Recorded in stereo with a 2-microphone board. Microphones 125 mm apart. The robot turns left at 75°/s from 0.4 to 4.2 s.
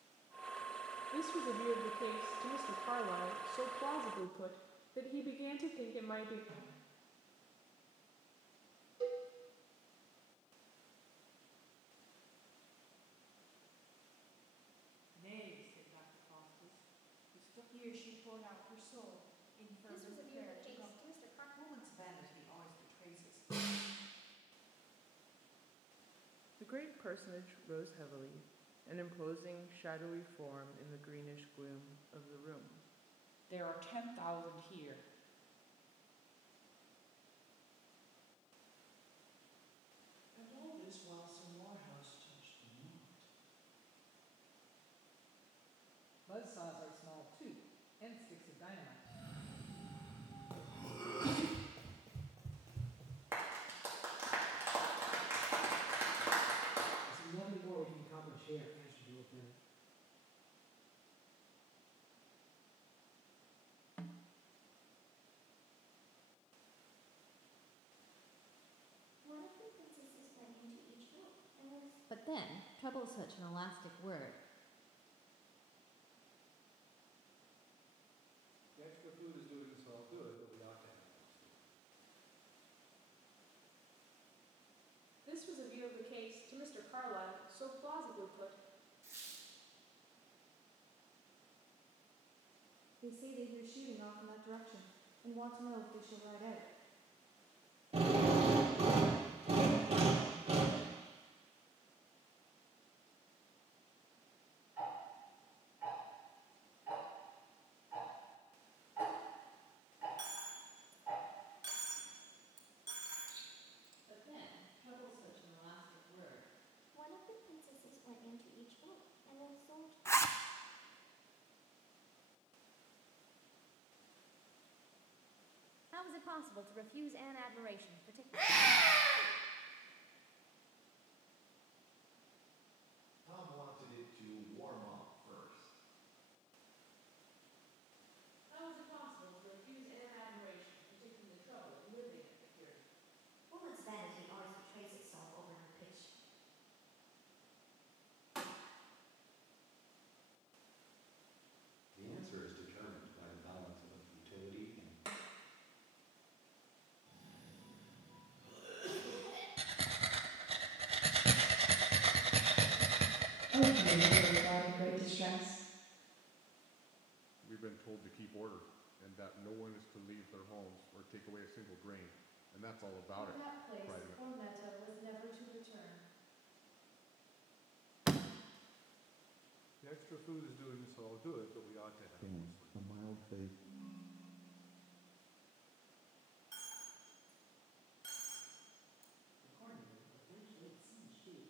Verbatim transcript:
This was appeared the case to Mister Carlyle, so plausibly put, that he began to think it might be Nay, said Doctor Faustus, this took years she poured out her soul in fervent This was appeared the case to Mister Carlyle. Woman's vanity always betrays us. The great personage rose heavily, an imposing, shadowy form in the greenish gloom of the room. There are ten thousand here. And all this while Sir Morehouse touched them not. Buzzsaws are small too, and sticks of dynamite. There's nothing more we can accomplish here, answered the lieutenant. But then, trouble is such an elastic word. The extra food is doing us all good, but we ought to have it. This was a view of the case to Mister Carlyle, so plausibly put. They say they hear shooting off in that direction, and want to know if they shall ride out. How was it possible to refuse Anne admiration, particularly? Tom wanted it to warm up first. How was it possible to refuse Anne admiration, particularly the trouble in living at the cure? Woman's vanity always betrays itself over her pitch. The answer is determined by the balance of utility and in great distress. We've been told to keep order, and that no one is to leave their homes or take away a single grain, and that's all about it. That place, Cornetta, was never to return. The extra food is doing us all good, but we ought to have it. A mild faith. Accordingly, the French laid siege to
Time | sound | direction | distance
1.1 | a woman speaking | 5° left | 0.7 m
6.5 | a snare drum | 60° right (ahead or behind) | 5 m
9.0 | a cowbell | 40° right (ahead or behind) | 1.8 m
15.2 | a woman speaking | 70° right (ahead or behind) | 2.5 m
17.7 | a woman speaking | centre (ahead or behind) | 3 m
19.9 | a woman speaking | 40° left (ahead or behind) | 1.7 m
21.6 | a woman speaking | 35° left (ahead or behind) | 2.5 m
23.5 | a snare drum | 20° left (ahead or behind) | 4.5 m
26.6 | a woman speaking | 15° right (ahead or behind) | 0.6 m
33.5 | a woman speaking | 65° left (ahead or behind) | 1.0 m
40.3 | a woman speaking | 65° right (ahead or behind) | 5 m
46.3 | a woman speaking | 20° left (ahead or behind) | 1.3 m
49.0 | a cough | 35° left (ahead or behind) | 1.8 m
50.5 | running footsteps | 15° right (ahead or behind) | 2 m
53.3 | a clap | 20° right (ahead or behind) | 2 m
57.0 | a man speaking | 30° left (ahead or behind) | 3.5 m
64.0 | a snare drum | 15° left (ahead or behind) | 0.6 m
69.2 | a woman speaking | 75° right (ahead or behind) | 4.5 m
72.1 | a woman speaking | 35° left (ahead or behind) | 0.6 m
78.8 | a man speaking | 80° right | 3 m
85.3 | a woman speaking | 45° right (ahead or behind) | 2 m
89.0 | a squeak | 20° right (ahead or behind) | 1.7 m
93.0 | a woman speaking | 65° right (ahead or behind) | 1.1 m
97.9 | a drill | 55° right (ahead or behind) | 1.5 m
104.8 | ticking | 15° right (ahead or behind) | 4 m
110.2 | a dropped coin | 35° right (ahead or behind) | 1.3 m
114.1 | a woman speaking | 90° right | 5.5 m
116.9 | a woman speaking | 50° left (ahead or behind) | 1.3 m
120.0 | a zipper | 20° left (ahead or behind) | 0.6 m
125.9 | a woman speaking | 15° right (ahead or behind) | 0.6 m
128.3 | a scream | 10° left (ahead or behind) | 1.5 m
133.2 | a man speaking | 65° right (ahead or behind) | 5 m
138.5 | a woman speaking | 85° right | 5.5 m
143.5 | a woman speaking | 25° right (ahead or behind) | 5 m
148.3 | a pop | centre (ahead or behind) | 1.3 m
151.9 | a man speaking | 80° right | 4.5 m
155.1 | chopping | 50° right (ahead or behind) | 2 m
157.1 | a cough | 70° right (ahead or behind) | 2 m
159.6 | breathing | 50° right (ahead or behind) | 0.5 m
163.5 | a woman speaking | 80° right | 2.5 m
167.4 | a man speaking | 30° left (ahead or behind) | 0.6 m
173.2 | a woman speaking | 80° right | 3.5 m
178.1 | a door slam | 5° right (ahead or behind) | 0.5 m
179.8 | a man speaking | 20° left (ahead or behind) | 0.8 m
182.2 | a man speaking | 55° right (ahead or behind) | 0.5 m
183.6 | a ringtone | 30° right (ahead or behind) | 3.5 m
186.5 | a dropped coin | 30° left (ahead or behind) | 1.7 m
189.4 | a man speaking | 80° right | 3.5 m